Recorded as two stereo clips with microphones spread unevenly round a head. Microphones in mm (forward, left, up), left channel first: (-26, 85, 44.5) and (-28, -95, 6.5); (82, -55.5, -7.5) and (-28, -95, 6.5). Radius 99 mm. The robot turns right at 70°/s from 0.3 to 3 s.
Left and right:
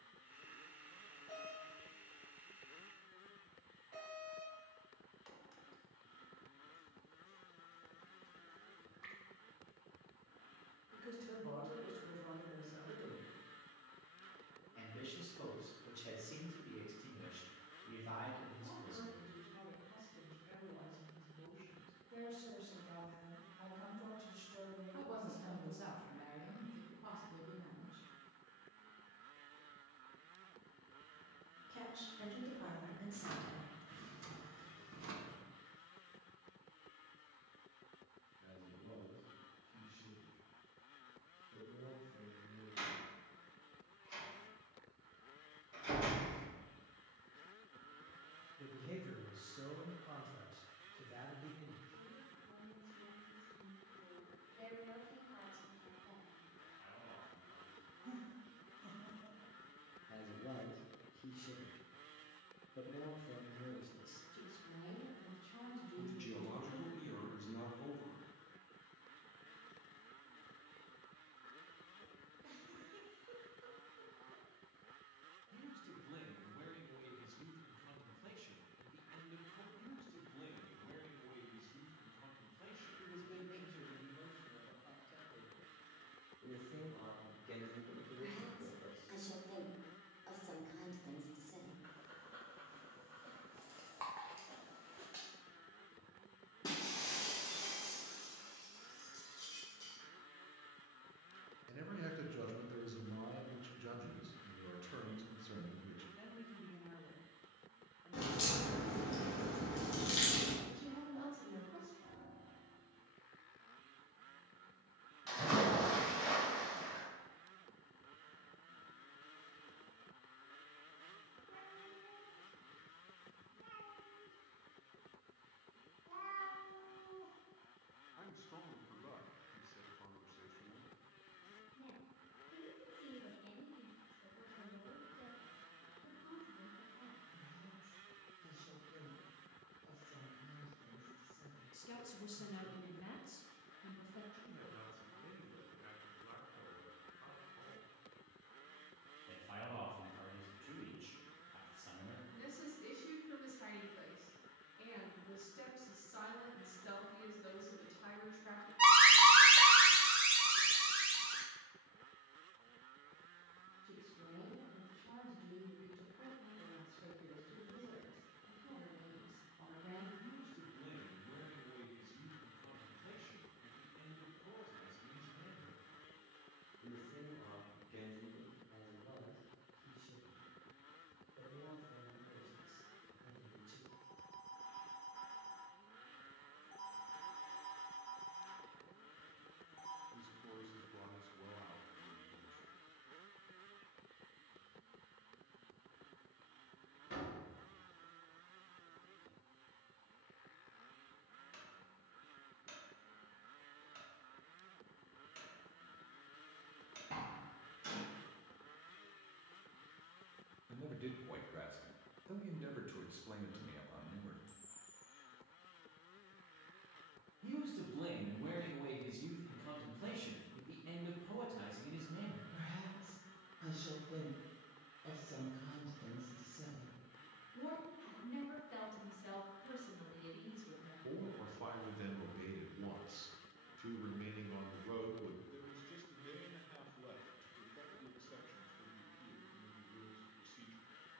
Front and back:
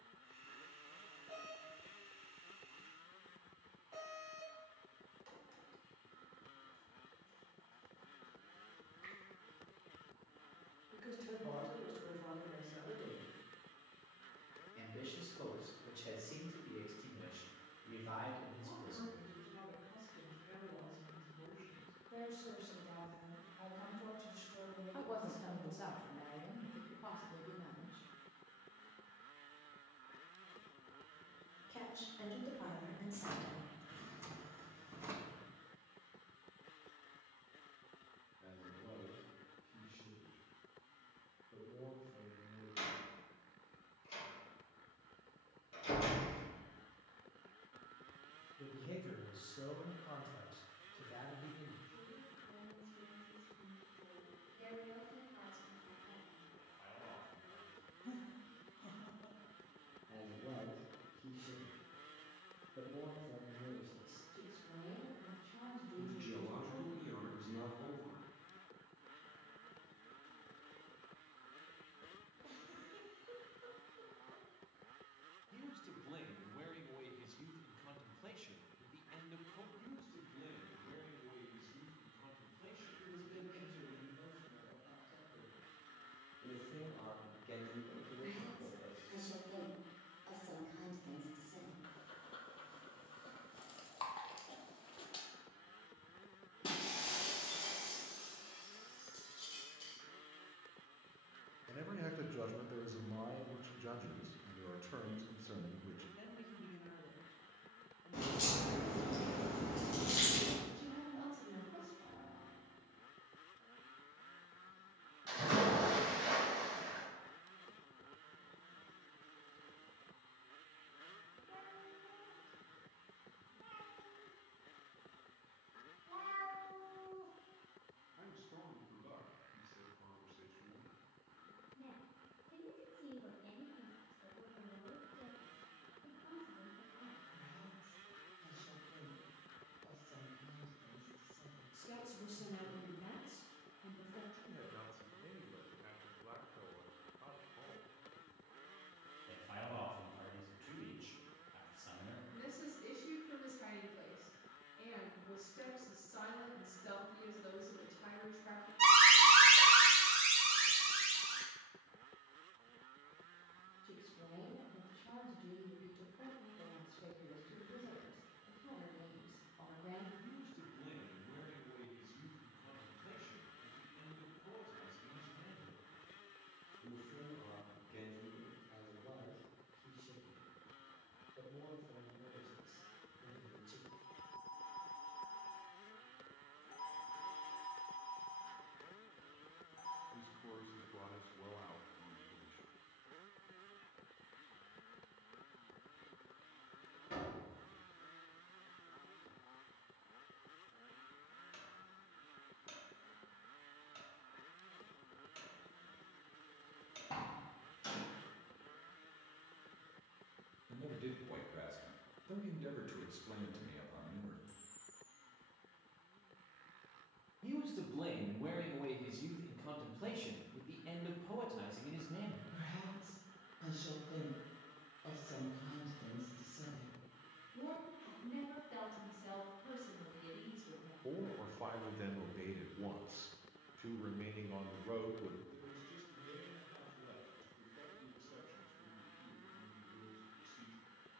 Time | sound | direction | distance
1.3 | a doorbell | 145° left | 1.2 m
5.3 | a crack | 175° right | 0.9 m
10.9 | a man speaking | 75° right | 1.7 m
14.8 | a man speaking | 30° left | 2.0 m
18.6 | a woman speaking | 15° left | 1.9 m
22.1 | a woman speaking | 40° right | 1.4 m
24.9 | a woman speaking | 60° right | 0.7 m
31.7 | a woman speaking | 50° right | 1.7 m
33.1 | a drawer | 100° right | 0.6 m
38.4 | a man speaking | 60° right | 1.3 m
42.8 | a door slam | 20° right | 1.9 m
48.6 | a man speaking | 25° right | 1.0 m
51.9 | a woman speaking | 20° right | 1.5 m
54.5 | a woman speaking | 170° right | 1.4 m
56.6 | a man speaking | 50° right | 1.7 m
58.0 | laughter | 25° right | 0.6 m
60.1 | a man speaking | 125° left | 0.6 m
64.3 | a woman speaking | 80° left | 0.9 m
66.0 | a man speaking | 140° left | 0.9 m
72.4 | a giggle | 120° right | 0.9 m
75.5 | a man speaking | 75° right | 0.7 m
79.8 | a man speaking | 175° left | 1.2 m
83.0 | a man speaking | 175° left | 1.0 m
86.4 | a man speaking | 10° right | 1.5 m
88.2 | a woman speaking | straight behind | 1.2 m
91.8 | breathing | straight ahead | 0.5 m
96.6 | breaking glass | 50° left | 0.6 m
101.7 | a man speaking | 90° right | 0.7 m
106.2 | a woman speaking | 10° left | 0.7 m
108.1 | a crack | 50° left | 0.9 m
110.7 | a woman speaking | 120° right | 1.2 m
112.0 | a piano | 95° right | 1.3 m
115.3 | a splash | 165° left | 1.5 m
121.5 | a cat meowing | 140° right | 0.9 m
128.2 | a man speaking | 160° left | 0.6 m
131.8 | a woman speaking | 60° left | 1.1 m
137.3 | a woman speaking | 65° right | 1.5 m
141.7 | a woman speaking | 60° left | 0.6 m
144.3 | a man speaking | 95° right | 0.7 m
149.3 | a man speaking | 145° right | 0.9 m
152.3 | a woman speaking | 55° left | 1.1 m
158.8 | an alarm | straight behind | 0.8 m
163.8 | a woman speaking | 30° right | 0.8 m
170.2 | a man speaking | 30° left | 1.3 m
176.8 | a man speaking | 30° left | 1.3 m
178.7 | a man speaking | 70° right | 1.6 m
183.9 | a phone ringing | 30° left | 0.8 m
190.1 | a man speaking | 45° right | 0.5 m
197.1 | a door slam | 55° left | 1.7 m
201.5 | a clunk | 135° right | 1.3 m
207.1 | a door slam | 35° right | 1.2 m
210.7 | a man speaking | 175° right | 0.6 m
214.5 | a camera shutter | 65° left | 1.6 m
217.4 | a man speaking | 80° right | 0.7 m
222.5 | a woman speaking | 30° right | 1.0 m
227.5 | a woman speaking | 50° left | 1.2 m
231.0 | a man speaking | 90° right | 0.7 m
235.5 | a man speaking | straight behind | 0.7 m